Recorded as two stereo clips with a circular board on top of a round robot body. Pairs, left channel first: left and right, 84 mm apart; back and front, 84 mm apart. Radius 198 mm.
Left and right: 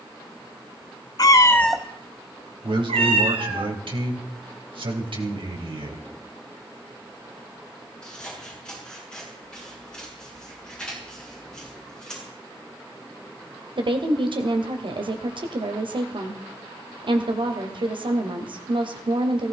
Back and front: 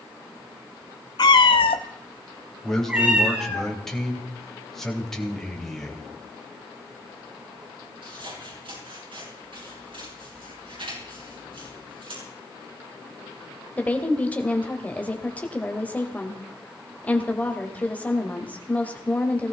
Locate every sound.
1.2 s a cat meowing: 140° left, 1.1 m; by 3.6 s 75° right, 3 m
2.6 s a man speaking: 95° right, 4 m
8.0 s scissors: 10° left, 8.5 m
13.8 s a woman speaking: 110° right, 2.5 m